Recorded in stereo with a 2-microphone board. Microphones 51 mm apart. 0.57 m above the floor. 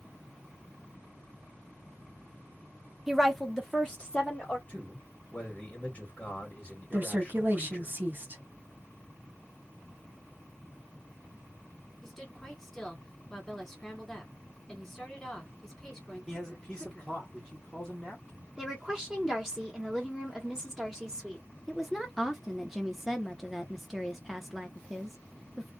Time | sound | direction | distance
3.1 | a woman speaking | 5° right (ahead or behind) | 0.6 m
4.7 | a man speaking | 25° left (ahead or behind) | 1.1 m
6.9 | a woman speaking | 35° right (ahead or behind) | 1.2 m
12.0 | a woman speaking | 10° left (ahead or behind) | 1.8 m
16.3 | a man speaking | 5° left (ahead or behind) | 1.0 m
18.6 | a woman speaking | 10° right (ahead or behind) | 1.1 m
21.7 | a woman speaking | centre (ahead or behind) | 0.6 m